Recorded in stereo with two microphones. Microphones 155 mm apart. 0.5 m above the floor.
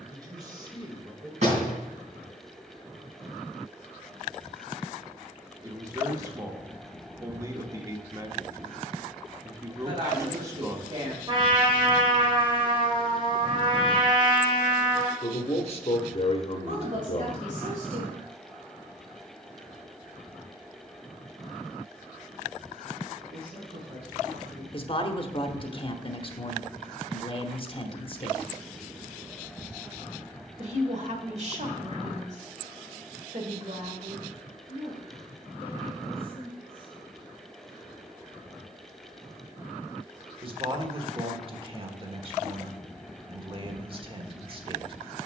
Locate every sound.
0.1 s a man speaking: 25° right (ahead or behind), 2.5 m
1.4 s a door slam: 50° right (ahead or behind), 3.5 m
5.6 s a man speaking: 20° right (ahead or behind), 0.9 m
9.8 s a woman speaking: 35° right (ahead or behind), 3.5 m
11.3 s a trumpet: 35° right (ahead or behind), 2.5 m
15.2 s a man speaking: 40° left (ahead or behind), 0.9 m
16.7 s a woman speaking: 60° right (ahead or behind), 1.8 m
23.3 s a man speaking: 50° right (ahead or behind), 3.5 m
24.7 s a man speaking: 35° left (ahead or behind), 0.8 m
30.6 s a woman speaking: 50° right (ahead or behind), 1.5 m
34.7 s a woman speaking: 40° right (ahead or behind), 4 m
40.4 s a man speaking: 35° right (ahead or behind), 1.3 m